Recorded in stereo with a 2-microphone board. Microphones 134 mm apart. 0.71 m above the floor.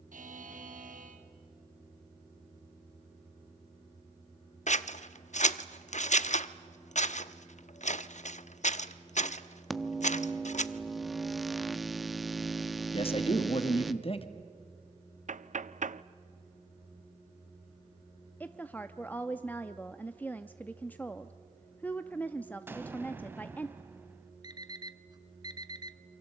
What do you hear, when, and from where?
0.1 s a buzzer: 90° right, 3 m
4.7 s scissors: 60° left (ahead or behind), 0.8 m
9.7 s a microwave: centre (ahead or behind), 0.8 m
12.9 s a man speaking: 45° left (ahead or behind), 1.6 m
15.3 s knocking: 70° right (ahead or behind), 0.6 m
18.4 s a woman speaking: 10° left (ahead or behind), 0.7 m
22.7 s an explosion: 15° right (ahead or behind), 1.3 m
24.4 s an alarm clock: 30° right (ahead or behind), 0.9 m